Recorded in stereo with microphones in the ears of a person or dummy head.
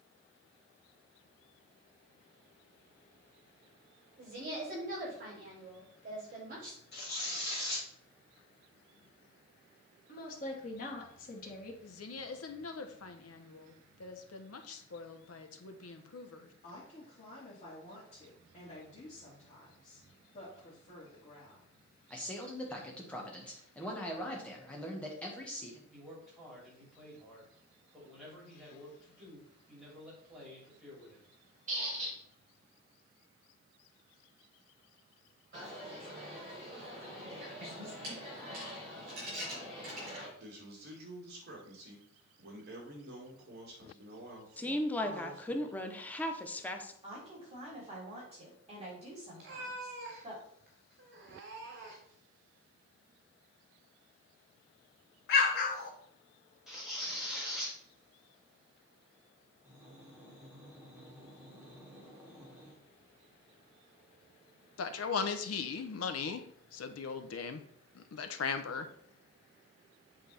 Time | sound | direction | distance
4.2 | a woman speaking | 45° right (ahead or behind) | 4.5 m
6.9 | tearing paper | 60° left (ahead or behind) | 2.5 m
10.1 | a woman speaking | 50° left (ahead or behind) | 1.3 m
11.8 | a woman speaking | 85° left | 0.9 m
16.6 | a woman speaking | 40° left (ahead or behind) | 2 m
22.1 | a man speaking | 10° left (ahead or behind) | 1.4 m
25.9 | a man speaking | centre (ahead or behind) | 3 m
31.7 | a squeak | 40° right (ahead or behind) | 1.5 m
35.5 | a dropped coin | 50° right (ahead or behind) | 4.5 m
40.4 | a man speaking | 55° right (ahead or behind) | 2 m
44.6 | a woman speaking | 10° left (ahead or behind) | 0.9 m
47.0 | a woman speaking | 35° right (ahead or behind) | 3.5 m
49.4 | a cat meowing | 65° right (ahead or behind) | 2 m
55.3 | an explosion | 60° left (ahead or behind) | 1.1 m
56.7 | tearing paper | centre (ahead or behind) | 1.7 m
59.6 | breathing | 5° right (ahead or behind) | 1.7 m
64.8 | a man speaking | 90° left | 0.8 m